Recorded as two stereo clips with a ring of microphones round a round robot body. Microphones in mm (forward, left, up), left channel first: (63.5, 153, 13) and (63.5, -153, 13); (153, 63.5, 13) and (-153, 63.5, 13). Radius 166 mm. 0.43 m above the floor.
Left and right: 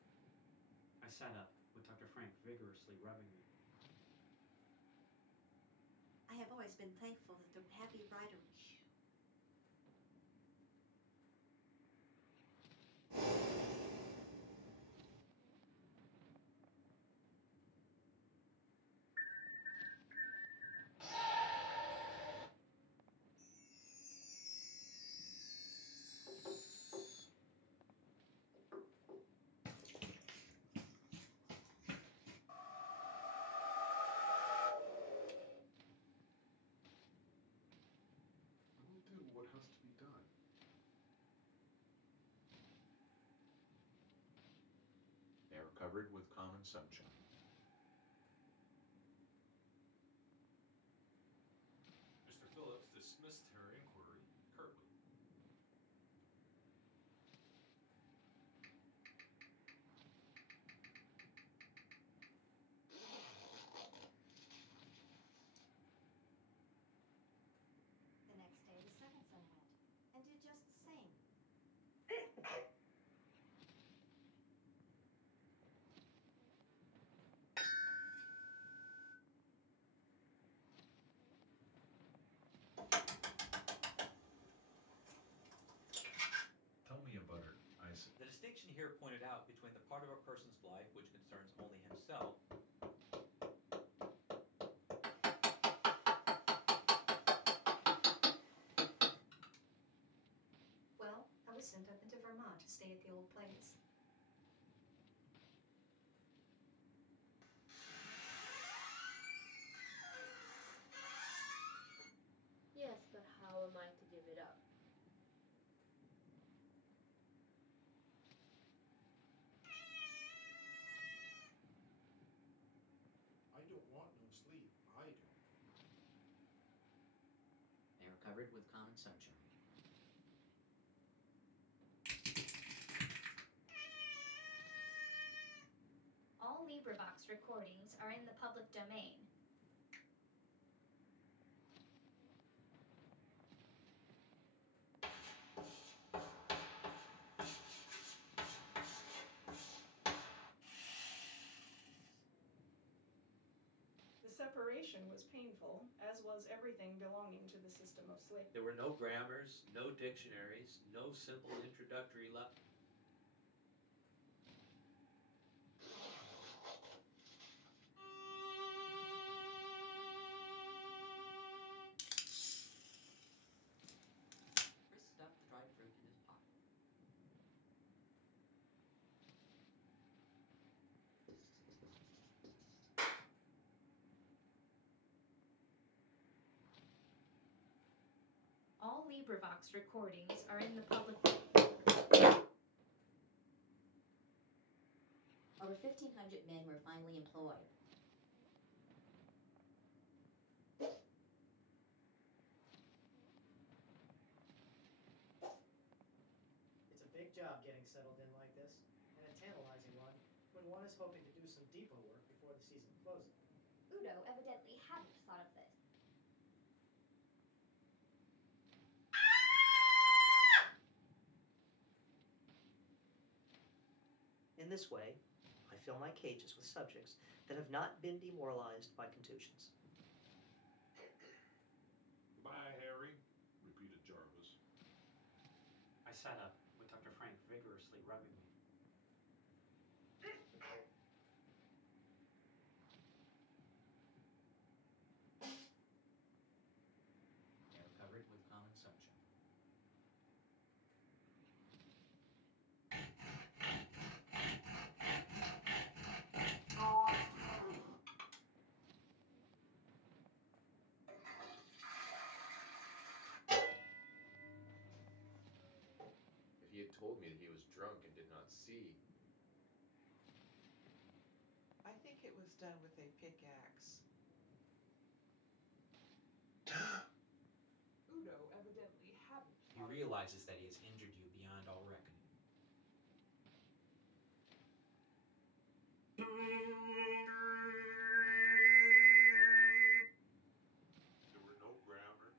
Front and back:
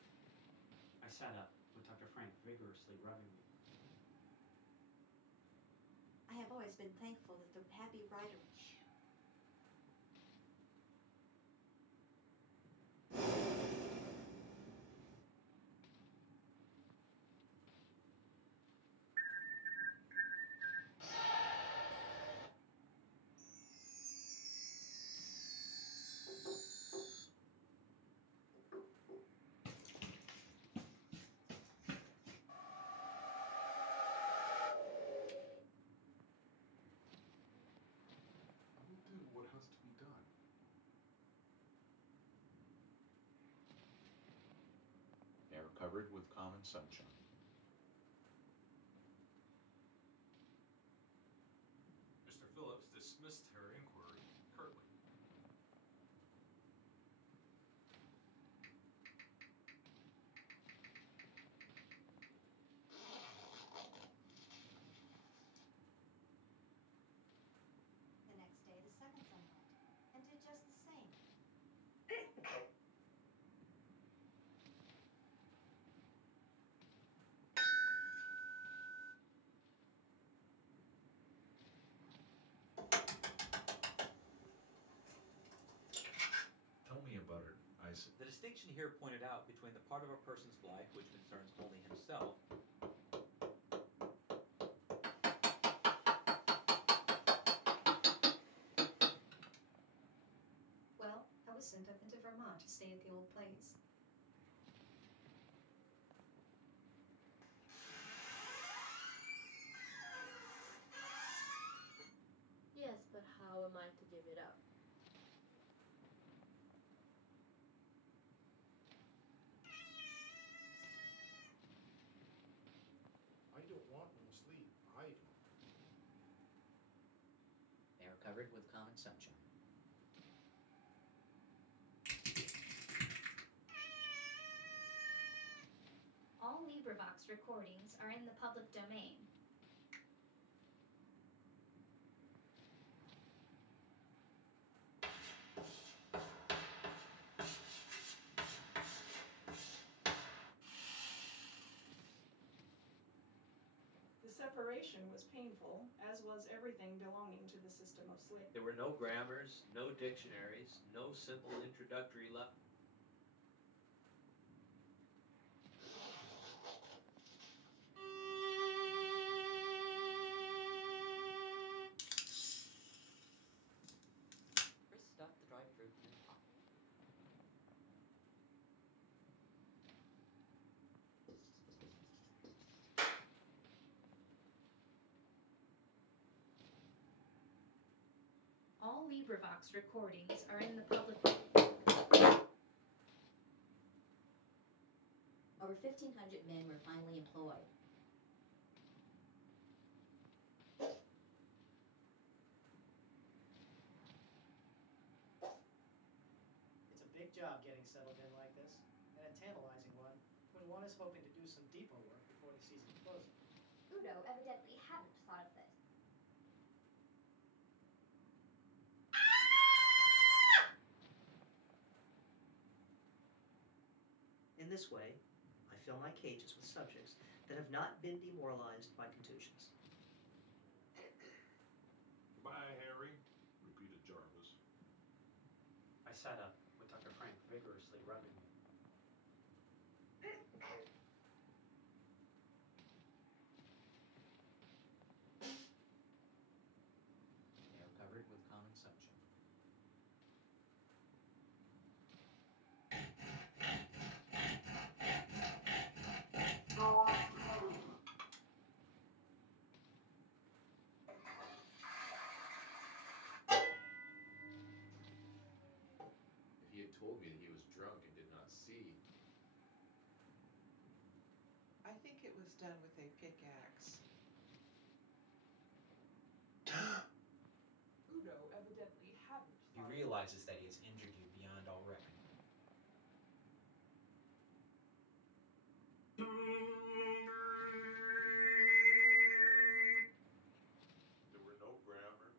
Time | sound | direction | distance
1.0 | a man speaking | 55° left | 1.3 m
6.3 | a woman speaking | 95° right | 0.9 m
8.5 | whispering | 155° left | 0.8 m
13.1 | breathing | 130° right | 1.5 m
19.2 | an alarm | 145° right | 1.9 m
21.0 | a shout | 5° right | 1.0 m
23.4 | a chime | 150° left | 0.6 m
26.3 | knocking | 5° right | 1.1 m
29.6 | running footsteps | 10° left | 0.9 m
32.5 | a whoosh | 45° left | 0.9 m
38.8 | a man speaking | 160° right | 1.6 m
45.5 | a man speaking | 145° right | 1.6 m
52.2 | a man speaking | 160° right | 2 m
58.6 | typing on a keyboard | 125° right | 1.5 m
62.9 | a zipper | 30° left | 0.6 m
68.3 | a woman speaking | 145° right | 2 m
72.1 | a sneeze | 15° left | 0.8 m
77.6 | a chime | straight behind | 1.7 m
82.8 | a crack | 125° right | 1.8 m
86.8 | a man speaking | straight behind | 1.9 m
88.2 | a man speaking | 120° left | 0.9 m
91.3 | hammering | 170° right | 2.0 m
95.0 | hammering | 115° right | 1.3 m
99.3 | crushing | 155° left | 1.7 m
101.0 | a woman speaking | 135° right | 2 m
107.4 | a squeak | 75° left | 0.7 m
112.7 | a woman speaking | 150° right | 1.6 m
119.6 | a cat meowing | 35° left | 0.8 m
123.5 | a man speaking | 100° left | 1.1 m
128.0 | a man speaking | 125° left | 1.2 m
132.1 | crushing | 125° right | 1.9 m
133.7 | a cat meowing | 120° left | 1.1 m
136.4 | a woman speaking | 115° right | 1.5 m
139.9 | a finger snap | 160° right | 2 m
145.0 | writing | 150° left | 1.2 m
150.6 | sawing | 150° left | 1.8 m
154.2 | a woman speaking | 125° right | 1.6 m
158.5 | a man speaking | 85° right | 0.9 m
161.4 | a whoosh | 70° right | 1.3 m
165.8 | a zipper | 145° right | 2 m
168.0 | a violin | 170° left | 0.6 m
172.0 | tape being pulled | 45° left | 0.5 m
174.9 | a man speaking | 85° left | 0.9 m
181.3 | writing | 115° right | 1.2 m
183.0 | a clap | 170° right | 1.3 m
188.8 | a woman speaking | 40° left | 1.2 m
190.3 | running footsteps | 120° right | 1.0 m
195.6 | a woman speaking | 5° right | 1.3 m
200.8 | a whoosh | 150° right | 0.8 m
205.4 | a whoosh | 55° left | 0.8 m
206.9 | a man speaking | 175° left | 1.7 m
213.9 | a woman speaking | 60° right | 1.2 m
219.1 | a scream | 115° left | 1.0 m
224.6 | a man speaking | 5° right | 0.8 m
230.9 | throat clearing | 155° right | 2.5 m
232.4 | a man speaking | 120° right | 0.7 m
236.1 | a man speaking | 105° right | 1.8 m
240.2 | a sneeze | 145° right | 1.9 m
245.4 | a snare drum | 145° right | 1.1 m
247.7 | a man speaking | 140° right | 2.0 m
252.9 | sawing | 135° right | 2.0 m
256.8 | a sliding door | 125° right | 1.3 m
258.1 | crushing | 150° right | 2 m
261.1 | a toilet flushing | 115° right | 2 m
263.5 | a bell | 110° right | 1.2 m
266.6 | a man speaking | 10° right | 0.9 m
271.8 | a woman speaking | 140° left | 0.8 m
276.7 | a gasp | 170° right | 1.7 m
278.1 | a woman speaking | 165° left | 1.0 m
279.7 | a man speaking | 155° right | 2 m
286.2 | singing | 40° right | 0.7 m
291.3 | a man speaking | 105° right | 1.8 m